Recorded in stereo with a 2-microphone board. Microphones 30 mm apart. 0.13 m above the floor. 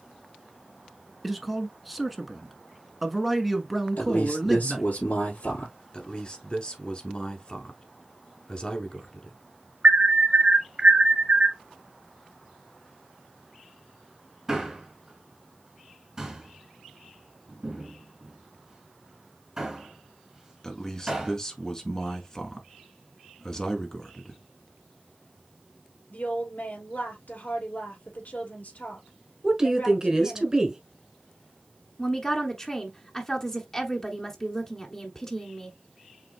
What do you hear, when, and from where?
1.2 s a man speaking: centre (ahead or behind), 1.0 m
4.0 s a man speaking: 60° left (ahead or behind), 2.5 m
5.9 s a man speaking: 30° left (ahead or behind), 1.4 m
9.8 s an alarm: 45° right (ahead or behind), 3 m
14.5 s a man speaking: 15° right (ahead or behind), 1.7 m
20.6 s a man speaking: 15° left (ahead or behind), 1.3 m
26.1 s a woman speaking: 60° left (ahead or behind), 3 m
29.4 s a woman speaking: 20° right (ahead or behind), 1.2 m
32.0 s a woman speaking: 15° left (ahead or behind), 1.1 m